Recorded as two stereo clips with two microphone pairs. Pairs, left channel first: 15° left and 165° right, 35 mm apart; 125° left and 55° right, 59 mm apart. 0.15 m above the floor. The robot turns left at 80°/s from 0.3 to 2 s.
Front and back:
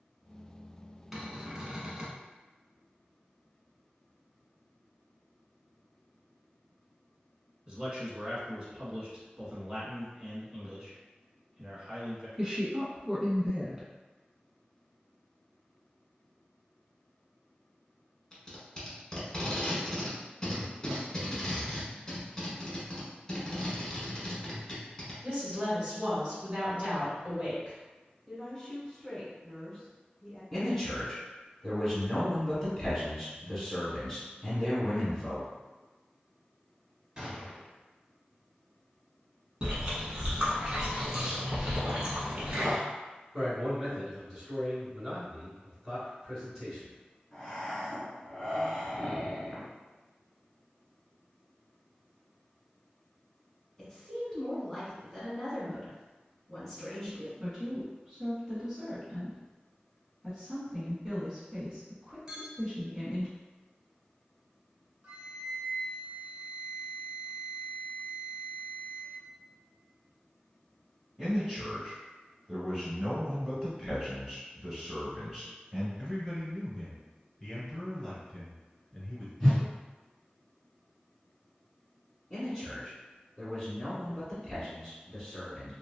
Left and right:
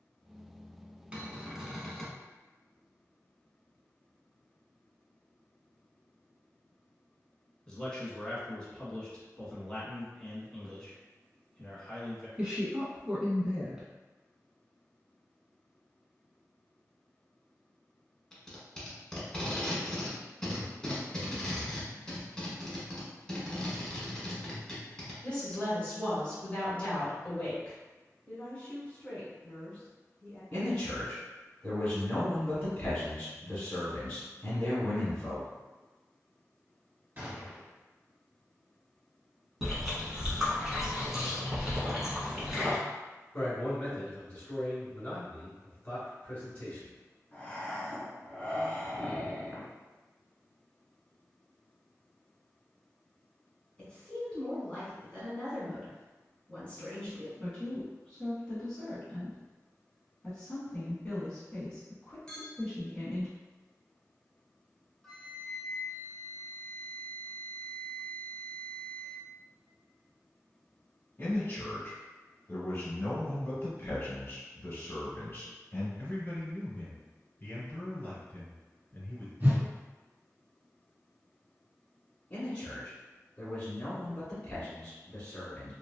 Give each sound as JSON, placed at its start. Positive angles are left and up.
{"t": 1.1, "sound": "a cupboard door", "azimuth_deg": -95, "distance_m": 0.7}
{"t": 7.7, "sound": "a man speaking", "azimuth_deg": 175, "distance_m": 1.1}
{"t": 12.4, "sound": "a woman speaking", "azimuth_deg": -115, "distance_m": 1.1}
{"t": 18.3, "sound": "tape being pulled", "azimuth_deg": 60, "distance_m": 1.1}
{"t": 25.2, "sound": "a woman speaking", "azimuth_deg": -175, "distance_m": 1.8}
{"t": 28.3, "sound": "a woman speaking", "azimuth_deg": 95, "distance_m": 1.6}
{"t": 30.5, "sound": "a man speaking", "azimuth_deg": 85, "distance_m": 1.3}
{"t": 37.2, "sound": "a gunshot", "azimuth_deg": -110, "distance_m": 1.8}
{"t": 39.6, "sound": "chewing", "azimuth_deg": -135, "distance_m": 1.0}
{"t": 43.3, "sound": "a man speaking", "azimuth_deg": 135, "distance_m": 1.5}
{"t": 47.3, "sound": "breathing", "azimuth_deg": 75, "distance_m": 1.3}
{"t": 53.8, "sound": "a woman speaking", "azimuth_deg": 95, "distance_m": 1.7}
{"t": 57.4, "sound": "a woman speaking", "azimuth_deg": 165, "distance_m": 1.1}
{"t": 62.3, "sound": "a clink", "azimuth_deg": 175, "distance_m": 0.8}
{"t": 65.0, "sound": "a flute", "azimuth_deg": -155, "distance_m": 0.8}
{"t": 71.2, "sound": "a man speaking", "azimuth_deg": 130, "distance_m": 1.3}
{"t": 76.0, "sound": "a man speaking", "azimuth_deg": 95, "distance_m": 1.7}
{"t": 79.4, "sound": "a whoosh", "azimuth_deg": -60, "distance_m": 1.8}
{"t": 82.3, "sound": "a man speaking", "azimuth_deg": 115, "distance_m": 1.3}